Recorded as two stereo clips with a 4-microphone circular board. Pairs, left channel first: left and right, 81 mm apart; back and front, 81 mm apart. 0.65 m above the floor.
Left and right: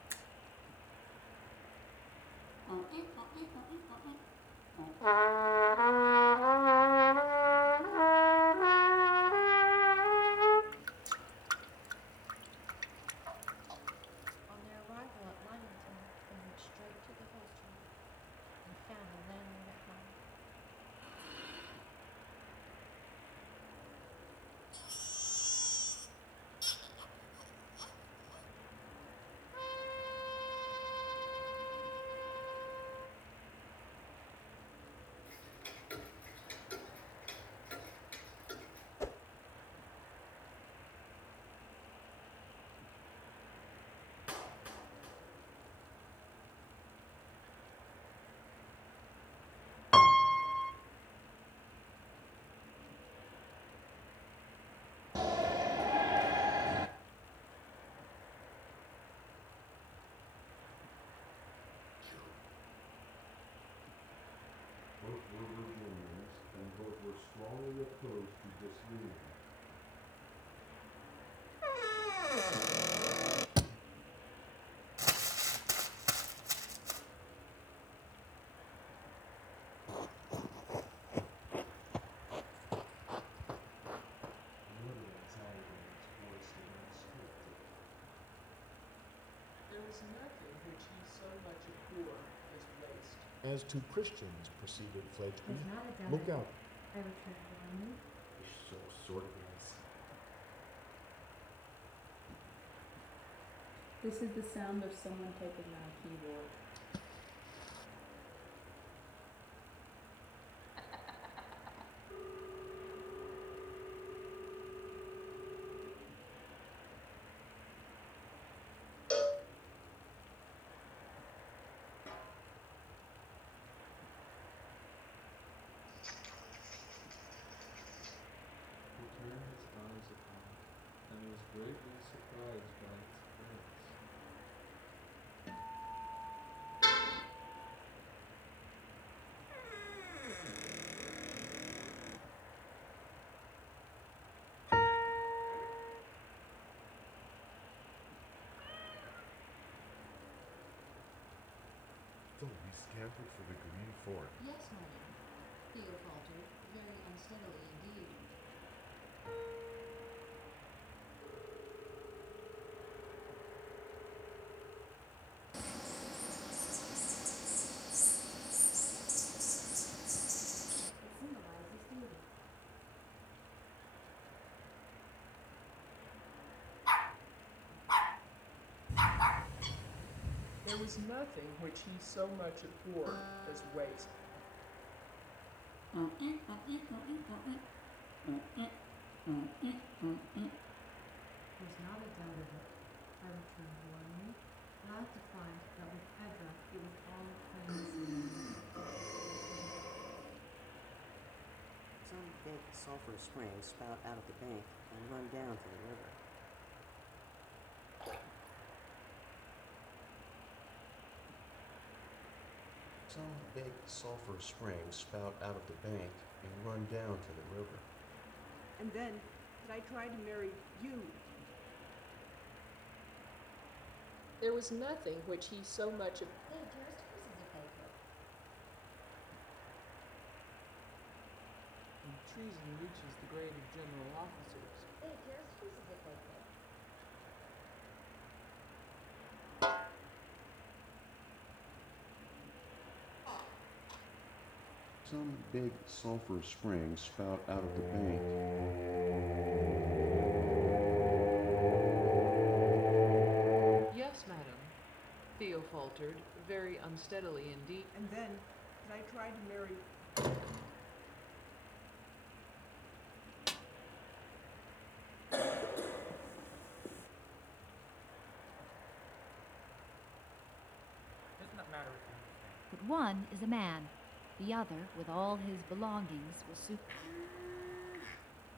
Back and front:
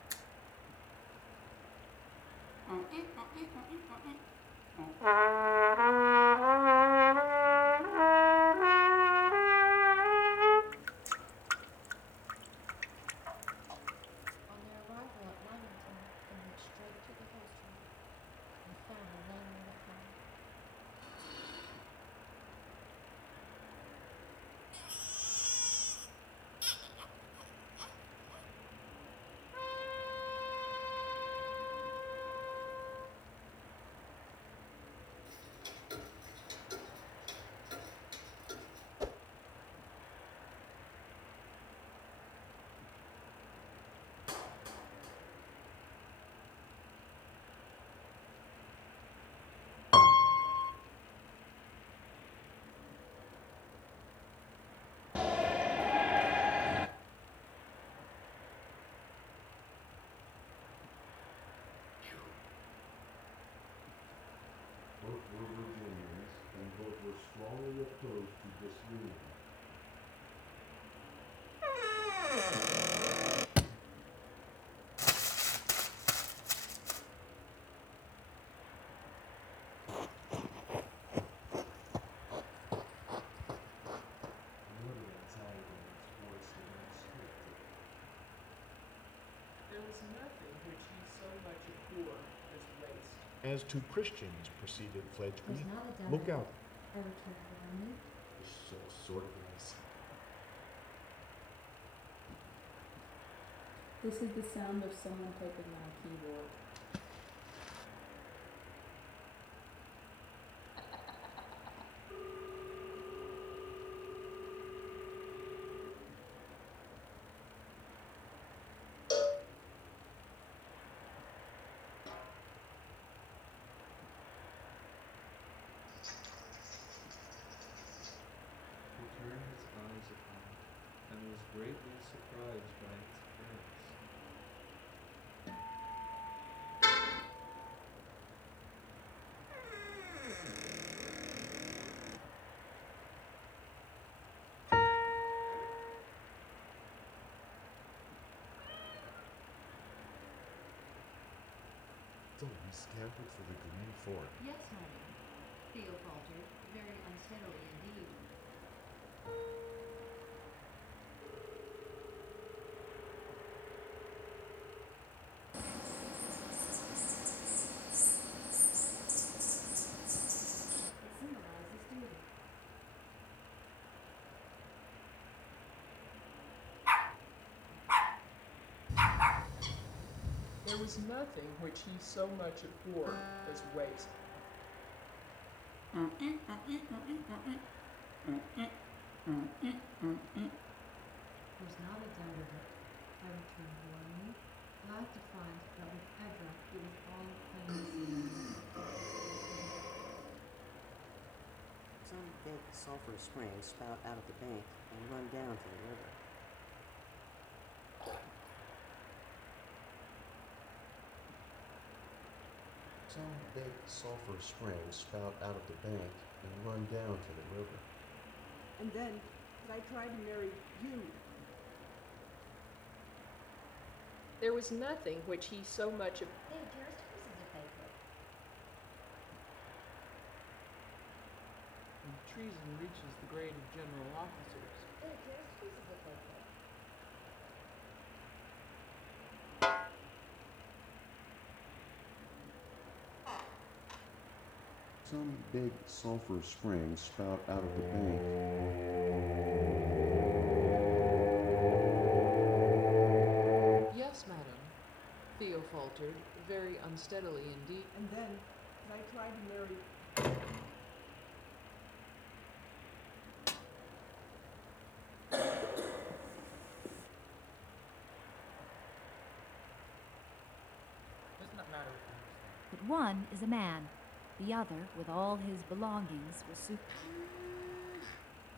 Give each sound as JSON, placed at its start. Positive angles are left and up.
{"t": 0.1, "sound": "a finger snap", "azimuth_deg": -40, "distance_m": 1.0}
{"t": 2.7, "sound": "a squeak", "azimuth_deg": 85, "distance_m": 3.5}
{"t": 5.0, "sound": "a trumpet", "azimuth_deg": 55, "distance_m": 0.8}
{"t": 10.7, "sound": "a running tap", "azimuth_deg": -60, "distance_m": 0.7}
{"t": 14.5, "sound": "a woman speaking", "azimuth_deg": -10, "distance_m": 3.5}
{"t": 20.9, "sound": "dishes clattering", "azimuth_deg": -160, "distance_m": 5.5}
{"t": 24.7, "sound": "a baby crying", "azimuth_deg": 70, "distance_m": 1.8}
{"t": 29.5, "sound": "a trumpet", "azimuth_deg": 115, "distance_m": 3.0}
{"t": 35.2, "sound": "ticking", "azimuth_deg": 20, "distance_m": 3.0}
{"t": 39.0, "sound": "a whoosh", "azimuth_deg": 35, "distance_m": 0.7}
{"t": 44.3, "sound": "a clap", "azimuth_deg": -15, "distance_m": 6.0}
{"t": 49.9, "sound": "a piano", "azimuth_deg": 170, "distance_m": 1.3}
{"t": 55.1, "sound": "a shout", "azimuth_deg": -70, "distance_m": 1.1}
{"t": 62.0, "sound": "whispering", "azimuth_deg": -110, "distance_m": 2.5}
{"t": 65.0, "sound": "a man speaking", "azimuth_deg": 30, "distance_m": 7.5}
{"t": 71.6, "sound": "a squeak", "azimuth_deg": 50, "distance_m": 0.7}
{"t": 73.6, "sound": "a thud", "azimuth_deg": -70, "distance_m": 0.7}
{"t": 75.0, "sound": "crumpling", "azimuth_deg": -135, "distance_m": 2.5}
{"t": 79.9, "sound": "running footsteps", "azimuth_deg": 90, "distance_m": 1.2}
{"t": 84.7, "sound": "a man speaking", "azimuth_deg": 130, "distance_m": 6.0}
{"t": 89.7, "sound": "a woman speaking", "azimuth_deg": 55, "distance_m": 5.0}
{"t": 93.4, "sound": "a man speaking", "azimuth_deg": -110, "distance_m": 2.0}
{"t": 95.5, "sound": "a woman speaking", "azimuth_deg": 155, "distance_m": 10.0}
{"t": 98.4, "sound": "a man speaking", "azimuth_deg": 160, "distance_m": 7.0}
{"t": 102.3, "sound": "typing on a keyboard", "azimuth_deg": -170, "distance_m": 5.5}
{"t": 106.8, "sound": "a splash", "azimuth_deg": 75, "distance_m": 0.6}
{"t": 110.8, "sound": "laughter", "azimuth_deg": -170, "distance_m": 5.5}
{"t": 112.1, "sound": "a ringtone", "azimuth_deg": 90, "distance_m": 5.5}
{"t": 119.1, "sound": "a cowbell", "azimuth_deg": 165, "distance_m": 3.5}
{"t": 122.1, "sound": "a snare drum", "azimuth_deg": 155, "distance_m": 6.5}
{"t": 125.9, "sound": "scissors", "azimuth_deg": 15, "distance_m": 7.0}
{"t": 129.0, "sound": "a man speaking", "azimuth_deg": 85, "distance_m": 9.0}
{"t": 135.5, "sound": "a guitar", "azimuth_deg": 165, "distance_m": 1.3}
{"t": 136.8, "sound": "a car horn", "azimuth_deg": 130, "distance_m": 4.0}
{"t": 139.5, "sound": "a squeak", "azimuth_deg": 40, "distance_m": 0.9}
{"t": 144.7, "sound": "a piano", "azimuth_deg": 130, "distance_m": 0.8}
{"t": 148.6, "sound": "a cat meowing", "azimuth_deg": -20, "distance_m": 4.0}
{"t": 152.4, "sound": "a man speaking", "azimuth_deg": 155, "distance_m": 2.5}
{"t": 154.4, "sound": "a woman speaking", "azimuth_deg": 110, "distance_m": 5.0}
{"t": 159.2, "sound": "a piano", "azimuth_deg": 165, "distance_m": 7.0}
{"t": 161.2, "sound": "a ringtone", "azimuth_deg": 105, "distance_m": 6.0}
{"t": 165.5, "sound": "a bird", "azimuth_deg": 0, "distance_m": 1.2}
{"t": 171.0, "sound": "a woman speaking", "azimuth_deg": -20, "distance_m": 4.5}
{"t": 176.9, "sound": "a dog barking", "azimuth_deg": 60, "distance_m": 3.0}
{"t": 178.9, "sound": "a bird", "azimuth_deg": 30, "distance_m": 5.0}
{"t": 180.7, "sound": "a woman speaking", "azimuth_deg": -140, "distance_m": 3.0}
{"t": 183.1, "sound": "a guitar", "azimuth_deg": 110, "distance_m": 7.0}
{"t": 185.9, "sound": "a squeak", "azimuth_deg": 80, "distance_m": 2.5}
{"t": 191.6, "sound": "a woman speaking", "azimuth_deg": 35, "distance_m": 7.0}
{"t": 197.7, "sound": "breathing", "azimuth_deg": 40, "distance_m": 6.5}
{"t": 202.1, "sound": "a man speaking", "azimuth_deg": -140, "distance_m": 1.6}
{"t": 208.0, "sound": "dripping", "azimuth_deg": 180, "distance_m": 8.5}
{"t": 213.1, "sound": "a man speaking", "azimuth_deg": 5, "distance_m": 3.0}
{"t": 218.8, "sound": "a woman speaking", "azimuth_deg": -170, "distance_m": 1.9}
{"t": 224.4, "sound": "a woman speaking", "azimuth_deg": -110, "distance_m": 1.9}
{"t": 226.5, "sound": "a woman speaking", "azimuth_deg": 100, "distance_m": 4.0}
{"t": 232.0, "sound": "a woman speaking", "azimuth_deg": -110, "distance_m": 2.0}
{"t": 235.0, "sound": "a woman speaking", "azimuth_deg": -10, "distance_m": 3.0}
{"t": 239.6, "sound": "a snare drum", "azimuth_deg": -85, "distance_m": 2.0}
{"t": 243.2, "sound": "a squeak", "azimuth_deg": 100, "distance_m": 1.6}
{"t": 245.1, "sound": "a man speaking", "azimuth_deg": 160, "distance_m": 1.2}
{"t": 247.6, "sound": "singing", "azimuth_deg": 135, "distance_m": 4.5}
{"t": 253.9, "sound": "a woman speaking", "azimuth_deg": -20, "distance_m": 2.0}
{"t": 257.9, "sound": "a woman speaking", "azimuth_deg": 175, "distance_m": 4.0}
{"t": 260.2, "sound": "a door slam", "azimuth_deg": -110, "distance_m": 1.9}
{"t": 263.5, "sound": "a snare drum", "azimuth_deg": -170, "distance_m": 0.9}
{"t": 265.3, "sound": "a cough", "azimuth_deg": 45, "distance_m": 0.7}
{"t": 271.4, "sound": "a man speaking", "azimuth_deg": -25, "distance_m": 3.0}
{"t": 272.7, "sound": "a woman speaking", "azimuth_deg": -35, "distance_m": 0.7}
{"t": 276.9, "sound": "a blender", "azimuth_deg": 155, "distance_m": 4.5}